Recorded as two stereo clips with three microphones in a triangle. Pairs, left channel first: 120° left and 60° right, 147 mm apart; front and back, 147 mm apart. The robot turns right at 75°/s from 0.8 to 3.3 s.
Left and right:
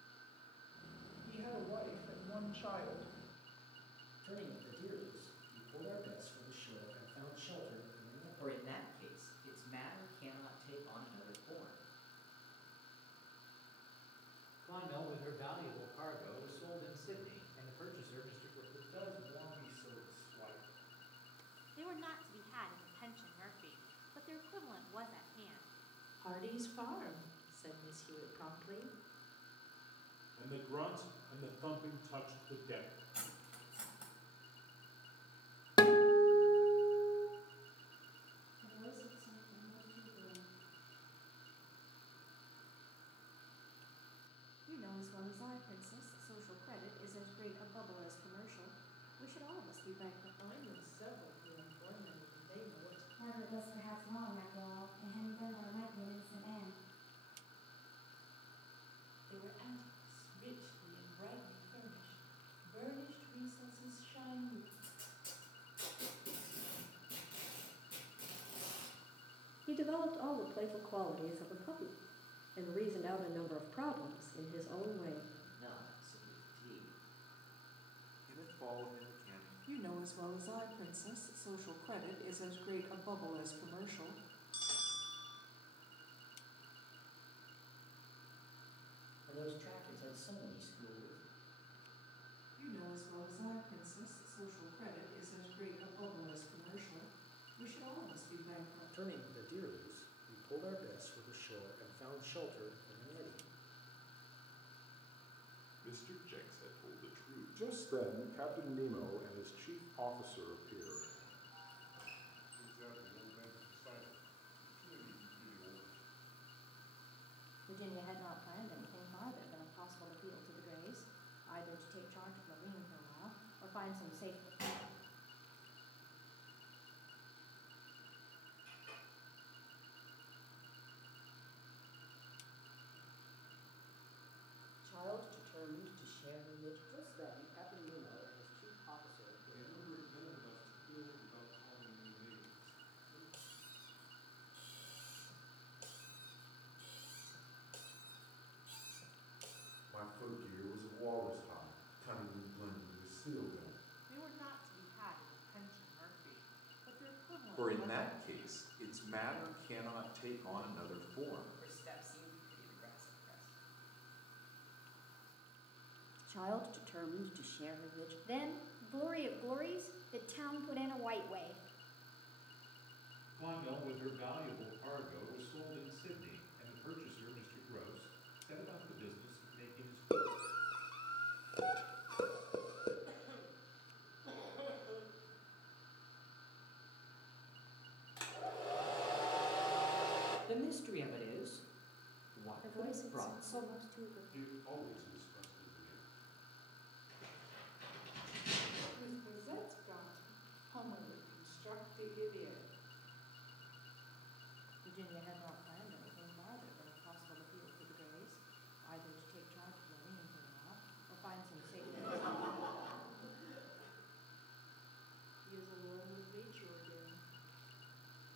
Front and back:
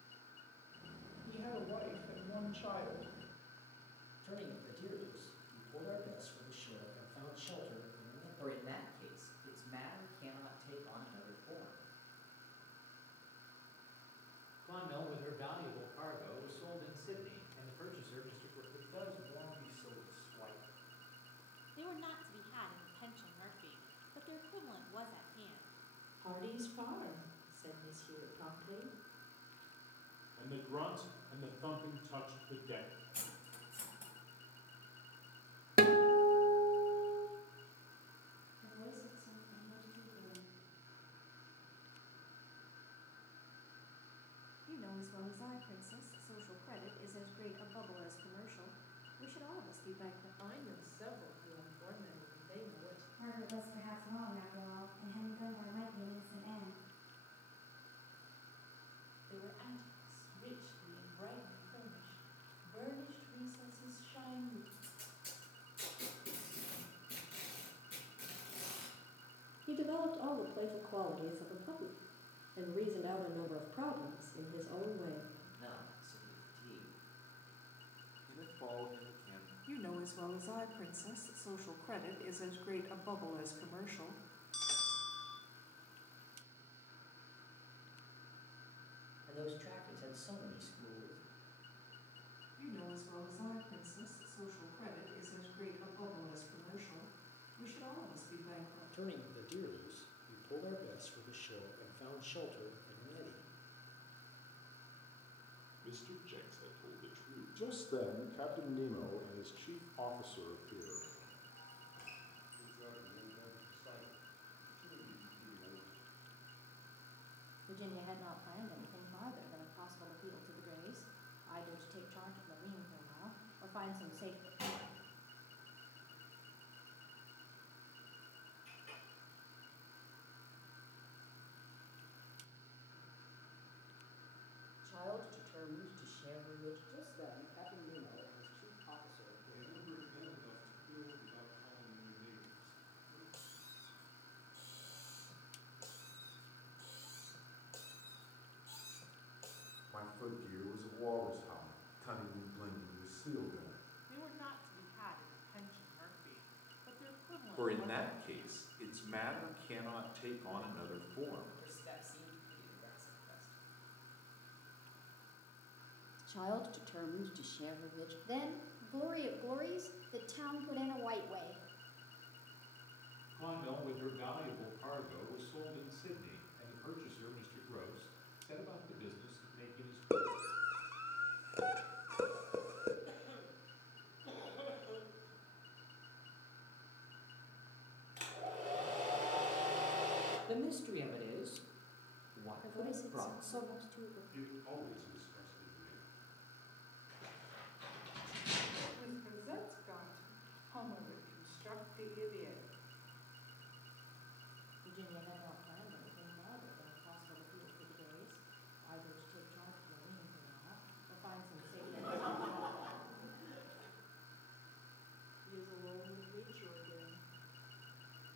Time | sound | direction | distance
1.2 | a woman speaking | 60° right | 1.8 m
4.2 | a man speaking | 45° right | 3.5 m
8.4 | a man speaking | 115° left | 2.5 m
14.7 | a man speaking | 65° left | 1.8 m
18.7 | a man speaking | 50° right | 3.5 m
21.8 | a woman speaking | 20° left | 0.8 m
26.2 | a woman speaking | 155° right | 1.6 m
30.4 | a man speaking | 120° right | 1.4 m
33.1 | cutlery clinking | 25° left | 1.3 m
35.8 | a guitar | straight behind | 0.5 m
38.6 | a woman speaking | 25° right | 4.5 m
44.7 | a woman speaking | 40° right | 0.8 m
50.4 | a woman speaking | 100° left | 1.7 m
53.2 | a woman speaking | 160° left | 3.5 m
59.3 | a woman speaking | 65° right | 3 m
64.7 | tape being pulled | 125° left | 5 m
69.7 | a woman speaking | 155° right | 0.8 m
75.3 | a man speaking | 35° right | 4 m
78.3 | a man speaking | 5° right | 0.9 m
79.7 | a woman speaking | 65° right | 0.9 m
84.5 | a bell | 85° left | 1.3 m
89.3 | a man speaking | 90° left | 3 m
92.6 | a woman speaking | 40° right | 4.5 m
98.9 | a man speaking | 5° left | 1.1 m
105.8 | a man speaking | 170° right | 1.3 m
107.6 | a man speaking | straight ahead | 1.2 m
110.8 | a squeak | 5° right | 4 m
112.6 | a man speaking | 40° left | 2.5 m
117.7 | a woman speaking | 155° left | 0.9 m
124.6 | knocking | 140° left | 3 m
128.7 | a clink | 140° left | 5 m
134.8 | a woman speaking | 115° right | 1.6 m
136.9 | a man speaking | 10° left | 1.0 m
139.5 | a man speaking | 145° left | 4 m
143.3 | a squeak | 70° right | 1.2 m
149.9 | a man speaking | 70° right | 2.5 m
154.1 | a woman speaking | 40° right | 1.0 m
157.6 | a man speaking | 110° right | 1.3 m
161.6 | a man speaking | 40° left | 2 m
166.2 | a woman speaking | 5° right | 0.6 m
168.2 | a woman speaking | 130° right | 0.8 m
173.4 | a man speaking | 60° right | 3 m
180.1 | a scream | 125° left | 0.7 m
183.1 | a cough | 20° right | 1.6 m
188.2 | a hair dryer | 175° left | 1.3 m
190.5 | a man speaking | 140° left | 1.2 m
192.6 | a woman speaking | straight ahead | 0.9 m
194.3 | a man speaking | 150° left | 4.5 m
197.1 | tearing paper | 125° left | 4.5 m
198.9 | a woman speaking | 105° right | 1.5 m
204.8 | a woman speaking | 150° right | 0.9 m
211.6 | laughter | 100° left | 3.5 m
215.4 | a woman speaking | 60° right | 1.1 m